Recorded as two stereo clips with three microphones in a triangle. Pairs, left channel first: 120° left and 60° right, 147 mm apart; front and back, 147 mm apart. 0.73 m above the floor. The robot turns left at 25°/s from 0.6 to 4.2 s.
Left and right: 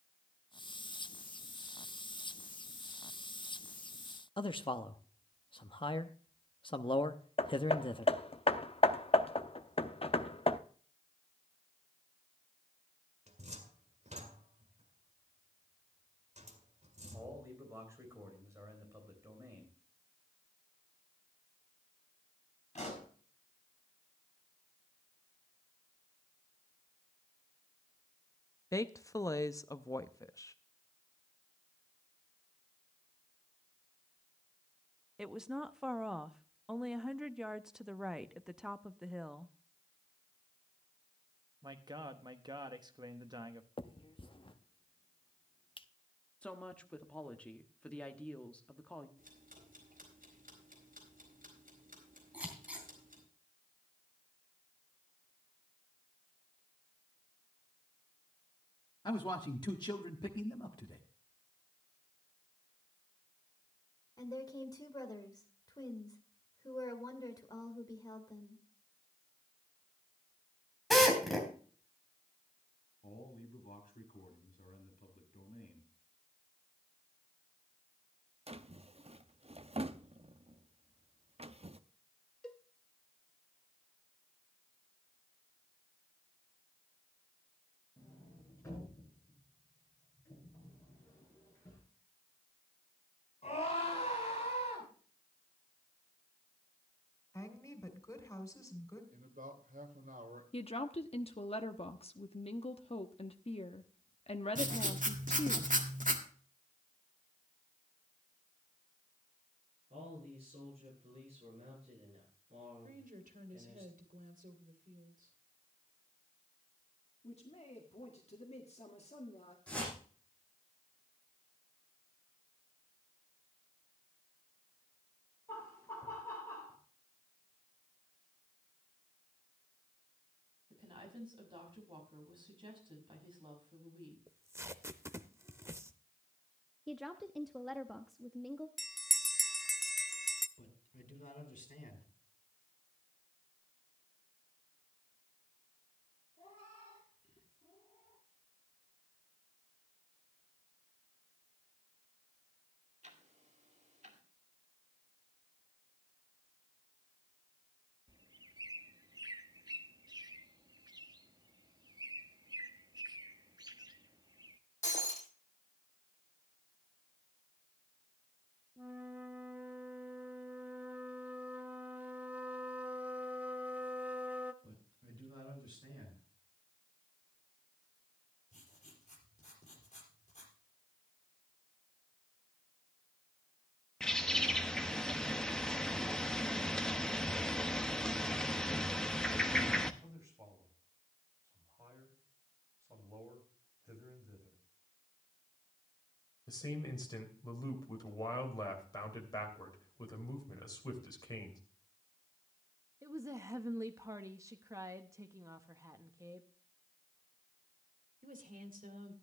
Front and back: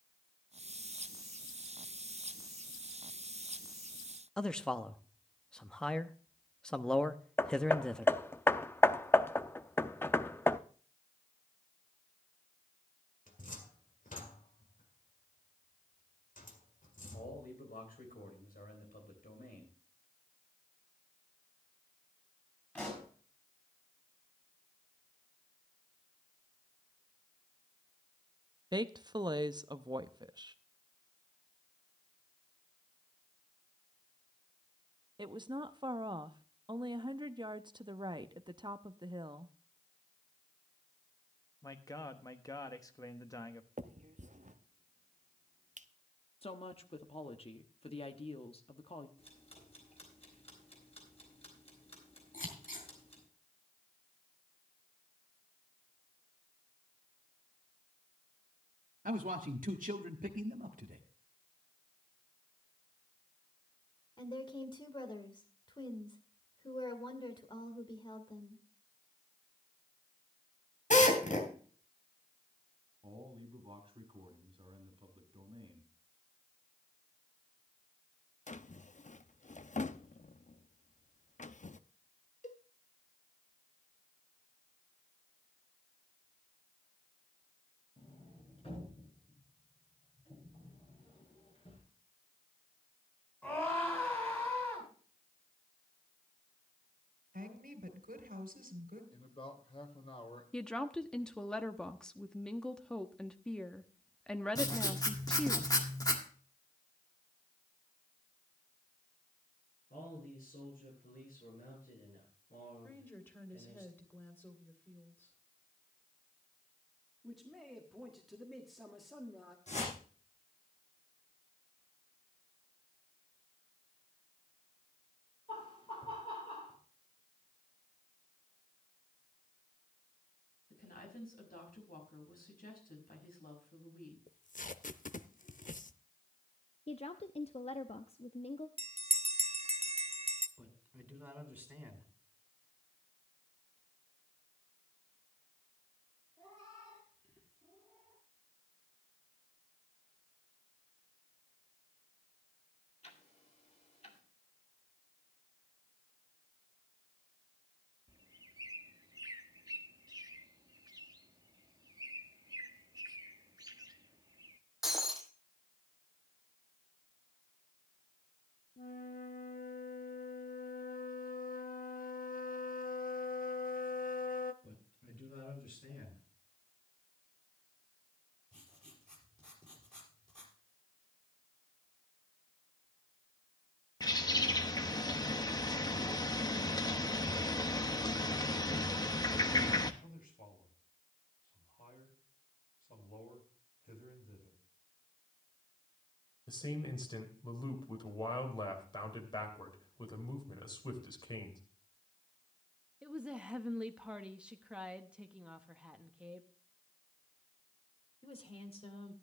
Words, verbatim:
Others follow, some higher, some lower, hither and thither. All LibriVox recordings are in the public domain. Baked fillets of whitefish. It was not far off, only a hundred yards to the right at the top of the hill. My God, my God, exclaimed the dying of figures. So much with apology for the ideals of the college. I was watching two children picking them up today. And there came two brothers, twins, who were a wonder to all who beheld them. All LibriVox recordings are in the public domain. Hang me but good houses and good... In about half an hour... He dropped it into a letterbox with mingled hope and fear, and read it now with tears. All these soldier police were mounted in a farm... Ranger turned his head to glance over the fields. Which may have pointed to the midsummer sunrise. Of Doctor Walker was suggested by his love for Louis. He dropped it into a letterbox with mingled... But I do not understand. Understand. Others follow, some higher, some lower, hither and thither. The same instant, Leloup with a wild laugh bounded backward with a movement as swift as Cain's. It was a heavenly party, she cried, taking off her hat and cape. He was handsome,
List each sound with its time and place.
4.4 s a man speaking: 85° left, 0.7 m
7.4 s hammering: 75° left, 0.5 m
13.3 s a cupboard door: 25° right, 2.0 m
17.1 s a man speaking: 10° left, 3 m
22.8 s a pop: 80° left, 5 m
28.7 s a woman speaking: 165° left, 0.6 m
35.2 s a woman speaking: 145° right, 0.6 m
41.6 s a man speaking: 40° right, 1.0 m
43.8 s a finger snap: 170° left, 0.7 m
46.4 s a woman speaking: 40° left, 1.1 m
49.2 s ticking: 45° right, 4 m
52.3 s scissors: 20° left, 3.5 m
59.0 s a man speaking: straight behind, 1.2 m
64.2 s a woman speaking: 60° left, 2 m
70.9 s a drill: 30° left, 3 m
73.0 s a man speaking: 130° left, 2.5 m
78.5 s a drawer: 20° right, 0.5 m
82.4 s a cowbell: 35° left, 1.0 m
88.0 s a sliding door: 50° left, 5.5 m
93.4 s a scream: 80° left, 4.5 m
97.3 s a woman speaking: 170° right, 3 m
99.1 s a man speaking: 50° right, 2.5 m
100.5 s a woman speaking: 85° left, 0.9 m
104.5 s writing: 60° right, 1.7 m
109.9 s a man speaking: 15° right, 9.5 m
112.8 s a woman speaking: 75° right, 2.5 m
117.2 s a man speaking: 90° left, 1.6 m
119.7 s a whoosh: 40° left, 6 m
125.5 s laughter: 50° left, 3 m
130.7 s a woman speaking: 5° right, 5.5 m
134.3 s tape being pulled: 10° left, 0.6 m
136.9 s a woman speaking: 30° left, 0.6 m
138.8 s a bell: 150° right, 0.6 m
140.6 s a man speaking: 100° left, 3.5 m
146.4 s a cat meowing: 70° left, 5.5 m
153.0 s ticking: 35° right, 2 m
158.1 s a bird: 120° right, 0.7 m
164.8 s breaking glass: 95° left, 1.9 m
168.8 s a flute: 20° left, 0.7 m
174.6 s a man speaking: straight ahead, 9.5 m
178.5 s writing: 85° left, 3.5 m
184.0 s a bird: 40° left, 0.9 m
190.0 s a man speaking: 10° left, 5 m
196.5 s a man speaking: 60° left, 2.5 m
203.0 s a woman speaking: 105° right, 1.0 m
208.2 s a woman speaking: 45° right, 1.8 m